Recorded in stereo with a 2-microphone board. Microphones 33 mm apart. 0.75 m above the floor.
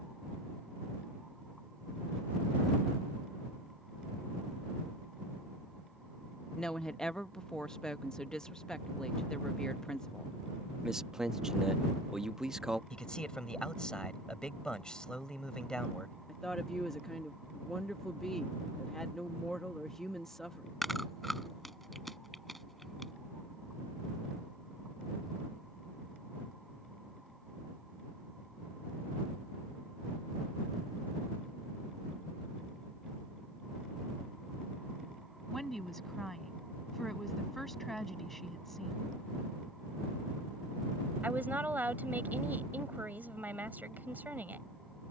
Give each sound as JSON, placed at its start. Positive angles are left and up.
{"t": 6.5, "sound": "a woman speaking", "side_deg": 25}
{"t": 10.8, "sound": "a man speaking", "side_deg": -15}
{"t": 12.9, "sound": "a man speaking", "side_deg": 25}
{"t": 16.3, "sound": "a woman speaking", "side_deg": 10}
{"t": 20.8, "sound": "chewing", "side_deg": 5}
{"t": 35.5, "sound": "a woman speaking", "side_deg": 10}
{"t": 41.2, "sound": "a woman speaking", "side_deg": -70}